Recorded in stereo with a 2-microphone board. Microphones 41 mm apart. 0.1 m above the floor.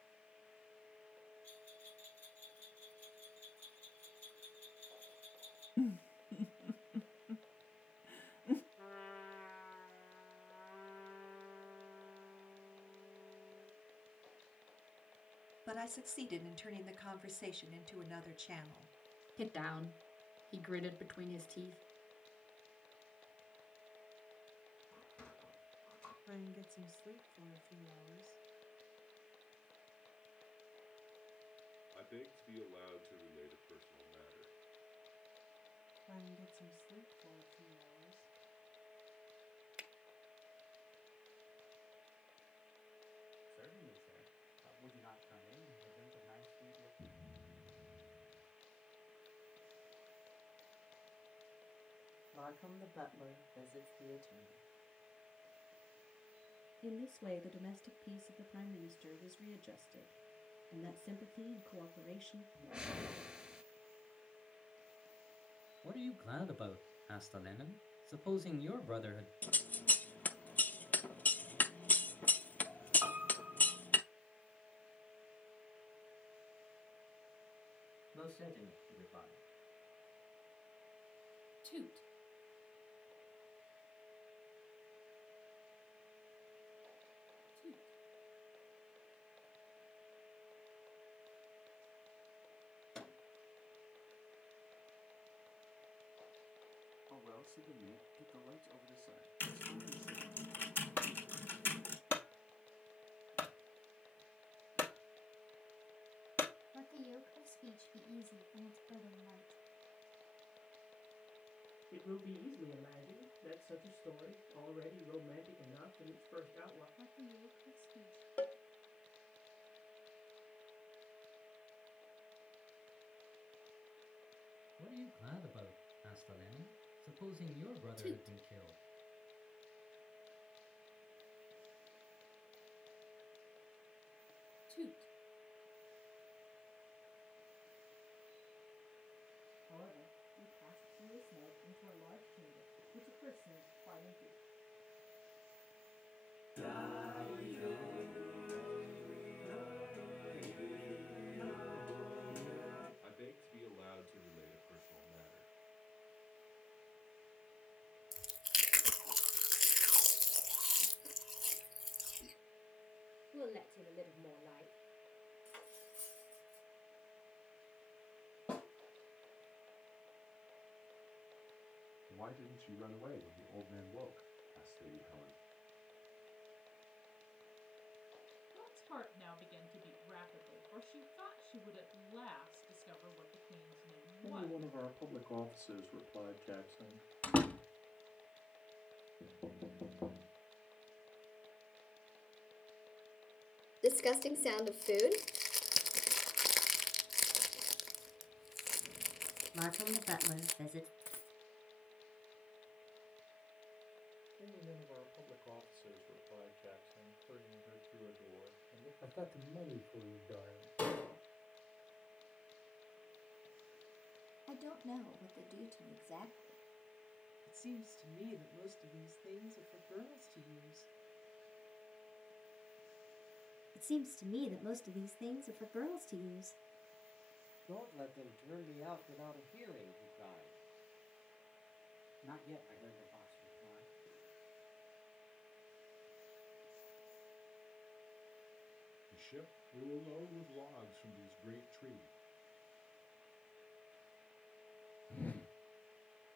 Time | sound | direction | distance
1.4 | a bell | 50° left (ahead or behind) | 6 m
5.8 | a giggle | 50° left (ahead or behind) | 0.9 m
8.8 | a trumpet | 35° left (ahead or behind) | 6.5 m
15.7 | a woman speaking | 5° right (ahead or behind) | 1.2 m
19.4 | a woman speaking | 20° left (ahead or behind) | 1.2 m
24.9 | a sliding door | 30° left (ahead or behind) | 2.5 m
26.3 | a woman speaking | 15° left (ahead or behind) | 1.1 m
31.9 | a man speaking | 35° left (ahead or behind) | 1.8 m
36.1 | a woman speaking | 40° left (ahead or behind) | 5 m
39.8 | a finger snap | 20° right (ahead or behind) | 0.9 m
43.5 | a man speaking | 55° left (ahead or behind) | 6 m
47.0 | a thud | 35° left (ahead or behind) | 4.5 m
52.3 | a woman speaking | 45° left (ahead or behind) | 3.5 m
56.8 | a woman speaking | 20° left (ahead or behind) | 2.5 m
62.5 | a whoosh | 20° right (ahead or behind) | 0.6 m
65.8 | a man speaking | centre (ahead or behind) | 1.1 m
69.4 | scissors | 45° left (ahead or behind) | 0.6 m
73.0 | a piano | 55° right (ahead or behind) | 0.7 m
78.1 | a man speaking | 40° left (ahead or behind) | 4 m
81.6 | a woman speaking | 35° left (ahead or behind) | 3 m
87.5 | a woman speaking | 35° left (ahead or behind) | 5.5 m
93.0 | a microwave | 15° left (ahead or behind) | 1.4 m
97.1 | a man speaking | 30° left (ahead or behind) | 3.5 m
99.4 | typing on a keyboard | 55° left (ahead or behind) | 1.5 m
101.0 | a clunk | 65° left (ahead or behind) | 2 m
106.7 | a woman speaking | 40° left (ahead or behind) | 4 m
111.9 | a man speaking | 55° left (ahead or behind) | 5.5 m
117.0 | a woman speaking | 40° left (ahead or behind) | 5 m
118.4 | a cowbell | 40° left (ahead or behind) | 0.8 m
124.8 | a man speaking | 25° right (ahead or behind) | 1.2 m
128.0 | a woman speaking | 5° right (ahead or behind) | 1.4 m
134.7 | a woman speaking | 30° left (ahead or behind) | 4.5 m
139.7 | a man speaking | 30° left (ahead or behind) | 3 m
146.6 | singing | 45° left (ahead or behind) | 5.5 m
153.0 | a man speaking | 40° left (ahead or behind) | 2.5 m
158.1 | chewing | 5° right (ahead or behind) | 0.7 m
163.3 | a woman speaking | 30° left (ahead or behind) | 2.5 m
165.4 | cutlery clinking | 35° left (ahead or behind) | 4.5 m
168.5 | a snare drum | 40° left (ahead or behind) | 3.5 m
172.1 | a man speaking | 45° left (ahead or behind) | 5.5 m
178.5 | a woman speaking | 25° left (ahead or behind) | 2.5 m
184.2 | a man speaking | 60° left (ahead or behind) | 3 m
187.2 | a door slam | 40° left (ahead or behind) | 2.0 m
189.2 | knocking | 45° left (ahead or behind) | 3 m
193.8 | crumpling | centre (ahead or behind) | 0.5 m
199.5 | a woman speaking | 15° right (ahead or behind) | 1.1 m
201.0 | a dropped coin | 75° left (ahead or behind) | 1.1 m
204.4 | a man speaking | 40° left (ahead or behind) | 2.5 m
209.0 | a man speaking | 55° left (ahead or behind) | 4 m
210.8 | a door slam | 50° left (ahead or behind) | 2 m
214.5 | a woman speaking | 55° left (ahead or behind) | 2.5 m
217.5 | a woman speaking | 10° left (ahead or behind) | 1.6 m
223.8 | a woman speaking | centre (ahead or behind) | 1.2 m
227.7 | a man speaking | 50° left (ahead or behind) | 1.7 m
232.2 | a man speaking | 45° left (ahead or behind) | 5.5 m
239.1 | a man speaking | 15° left (ahead or behind) | 1.2 m
245.1 | a whoosh | 40° left (ahead or behind) | 0.5 m